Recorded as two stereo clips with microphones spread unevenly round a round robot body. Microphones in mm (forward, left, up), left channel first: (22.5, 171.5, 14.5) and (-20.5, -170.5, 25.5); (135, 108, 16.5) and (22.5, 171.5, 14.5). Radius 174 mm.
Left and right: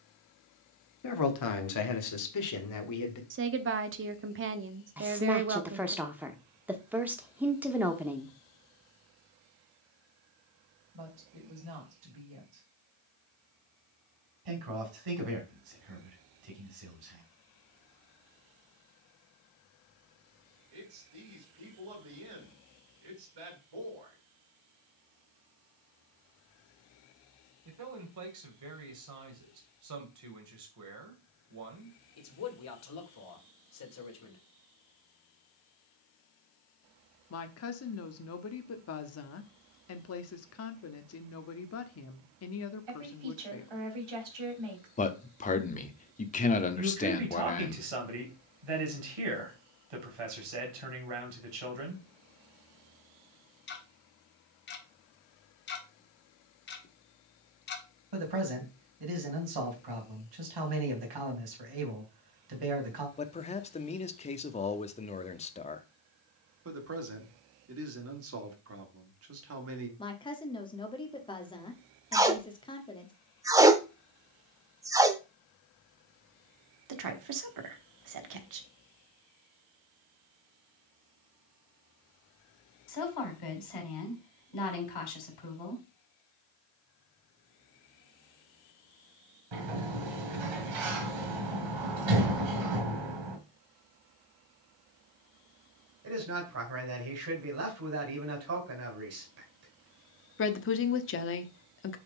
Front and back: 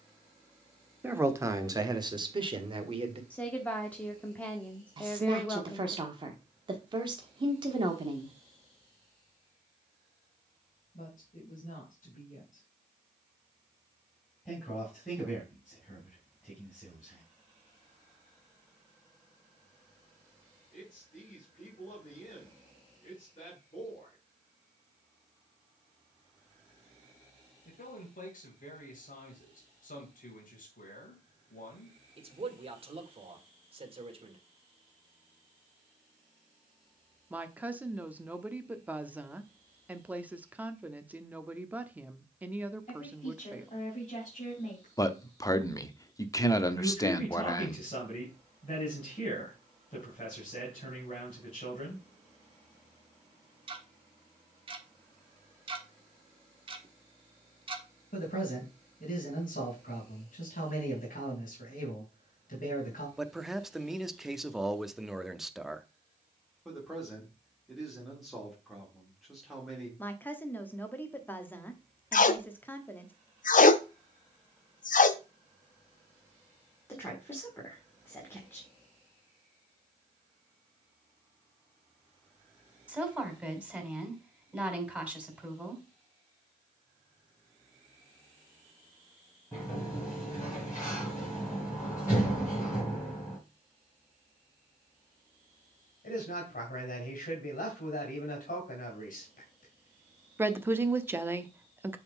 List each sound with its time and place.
1.0 s a man speaking: 80° left, 1.5 m; by 3.2 s 115° left, 2 m
3.3 s a woman speaking: 105° right, 0.7 m
5.0 s a woman speaking: straight behind, 1.1 m
10.9 s a woman speaking: 80° right, 3.5 m
14.4 s a man speaking: 115° right, 2.5 m
20.7 s a man speaking: 90° right, 4 m
27.6 s a man speaking: 55° right, 2 m
32.2 s a man speaking: 115° left, 2 m
37.3 s a woman speaking: 80° left, 0.9 m
42.9 s a woman speaking: 95° right, 3 m
45.0 s a man speaking: 25° left, 0.9 m
46.8 s a man speaking: 100° right, 3.5 m
53.7 s ticking: 130° left, 1.3 m
58.1 s a man speaking: 75° right, 3 m
63.2 s a man speaking: 70° left, 0.7 m
66.7 s a man speaking: 120° right, 1.7 m
70.0 s a woman speaking: 30° left, 1.2 m
72.1 s tape being pulled: 15° right, 0.6 m
76.9 s a woman speaking: 105° right, 1.4 m
82.9 s a woman speaking: 70° left, 3.5 m
89.5 s a sliding door: 110° right, 2.5 m
96.0 s a man speaking: 50° right, 3 m
100.4 s a woman speaking: 90° left, 0.9 m